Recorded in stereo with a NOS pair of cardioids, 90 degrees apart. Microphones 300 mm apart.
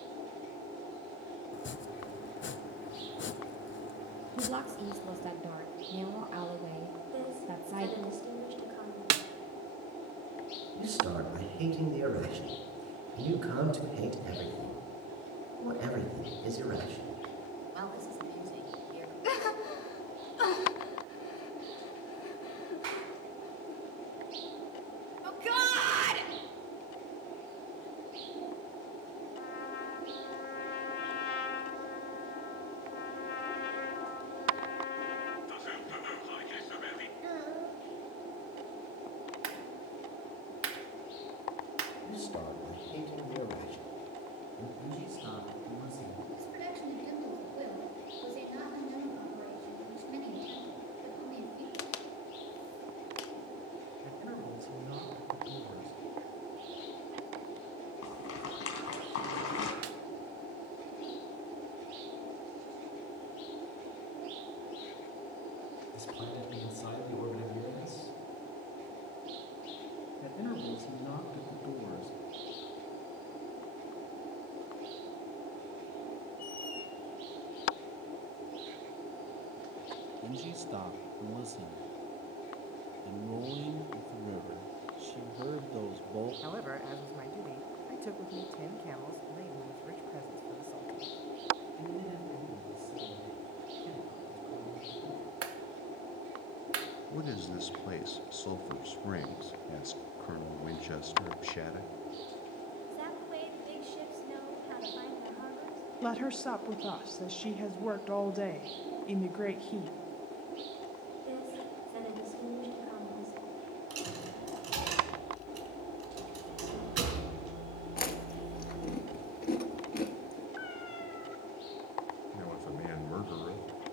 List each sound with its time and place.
1.5 s chopping: 45° left, 0.6 m
4.4 s a woman speaking: 25° right, 1.0 m
7.1 s a woman speaking: 70° right, 3.5 m
9.1 s a snare drum: 70° right, 0.7 m
10.8 s a man speaking: 70° right, 4.5 m
17.7 s a woman speaking: 50° right, 2.5 m
19.2 s a gasp: 55° left, 1.0 m
22.8 s a clap: 60° right, 3.5 m
25.2 s a shout: 70° right, 1.4 m
29.4 s a trumpet: 55° left, 1.8 m
35.5 s whispering: 45° left, 1.5 m
37.2 s a child speaking: 60° right, 1.9 m
39.4 s a clap: 50° right, 1.6 m
42.0 s a man speaking: 25° left, 1.7 m
44.8 s a man speaking: 70° right, 4.5 m
46.4 s a woman speaking: 70° right, 5 m
51.7 s a crack: 55° left, 0.8 m
54.0 s a man speaking: 40° right, 2 m
58.0 s a rattle: 65° left, 3.5 m
59.8 s a snare drum: 60° right, 1.0 m
65.9 s a man speaking: 60° left, 3 m
70.2 s a man speaking: 55° left, 1.4 m
76.4 s a squeak: 30° left, 0.9 m
80.2 s a man speaking: 25° right, 0.7 m
86.4 s a man speaking: 5° right, 0.7 m
91.8 s a man speaking: 35° right, 1.8 m
95.4 s a clap: 55° right, 1.4 m
97.1 s a man speaking: 50° left, 0.8 m
102.9 s a woman speaking: 55° right, 2.5 m
106.0 s a woman speaking: 5° left, 1.0 m
111.2 s a woman speaking: 70° right, 3 m
113.9 s a dropped coin: 65° right, 4 m
118.0 s chewing: 35° left, 1.4 m
120.6 s a cat meowing: 60° left, 3 m
122.3 s a man speaking: 50° left, 1.0 m